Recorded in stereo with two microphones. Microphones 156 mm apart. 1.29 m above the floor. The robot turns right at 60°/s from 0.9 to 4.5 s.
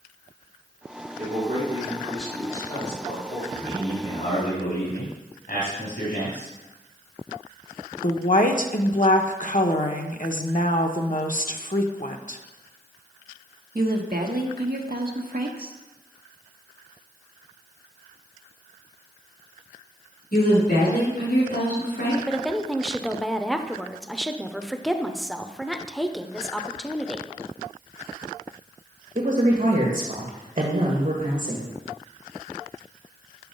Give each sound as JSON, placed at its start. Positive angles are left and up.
{"t": 1.2, "sound": "a man speaking", "azimuth_deg": -60, "distance_m": 3.0}
{"t": 3.5, "sound": "a man speaking", "azimuth_deg": 20, "distance_m": 2.5}
{"t": 8.0, "sound": "a woman speaking", "side_deg": 55, "distance_m": 0.8}
{"t": 13.8, "sound": "a woman speaking", "side_deg": -70, "distance_m": 1.1}
{"t": 20.3, "sound": "a woman speaking", "side_deg": 80, "distance_m": 3.5}
{"t": 22.3, "sound": "a woman speaking", "side_deg": 0, "distance_m": 0.6}
{"t": 29.1, "sound": "a man speaking", "side_deg": -45, "distance_m": 1.7}